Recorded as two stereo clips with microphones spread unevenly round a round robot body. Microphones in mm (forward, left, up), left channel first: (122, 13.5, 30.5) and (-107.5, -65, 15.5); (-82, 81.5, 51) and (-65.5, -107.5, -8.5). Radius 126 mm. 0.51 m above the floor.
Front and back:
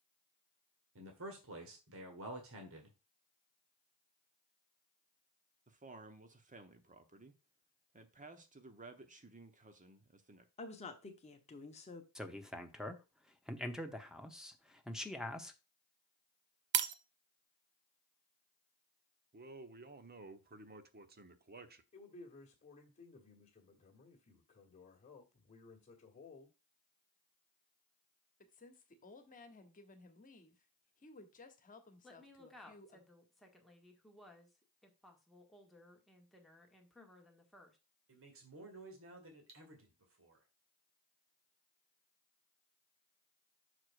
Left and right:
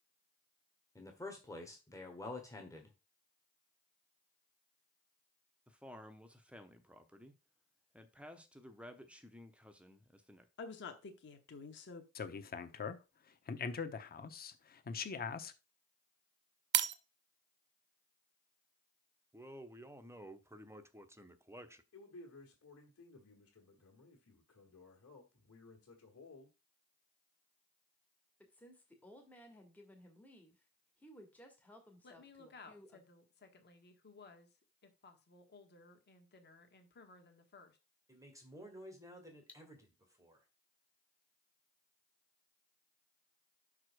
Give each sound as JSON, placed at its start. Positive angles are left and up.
{"t": 0.9, "sound": "a man speaking", "azimuth_deg": 175, "distance_m": 1.4}
{"t": 5.7, "sound": "a man speaking", "azimuth_deg": -140, "distance_m": 0.8}
{"t": 10.6, "sound": "a woman speaking", "azimuth_deg": 75, "distance_m": 1.0}
{"t": 12.2, "sound": "a man speaking", "azimuth_deg": 120, "distance_m": 0.9}
{"t": 16.7, "sound": "breaking glass", "azimuth_deg": -120, "distance_m": 0.6}
{"t": 19.3, "sound": "a man speaking", "azimuth_deg": -135, "distance_m": 1.0}
{"t": 21.9, "sound": "a man speaking", "azimuth_deg": 80, "distance_m": 1.7}
{"t": 28.4, "sound": "a woman speaking", "azimuth_deg": -10, "distance_m": 1.4}
{"t": 32.0, "sound": "a woman speaking", "azimuth_deg": 115, "distance_m": 1.6}
{"t": 38.1, "sound": "a man speaking", "azimuth_deg": -145, "distance_m": 2.0}
{"t": 39.5, "sound": "cutlery clinking", "azimuth_deg": 180, "distance_m": 2.0}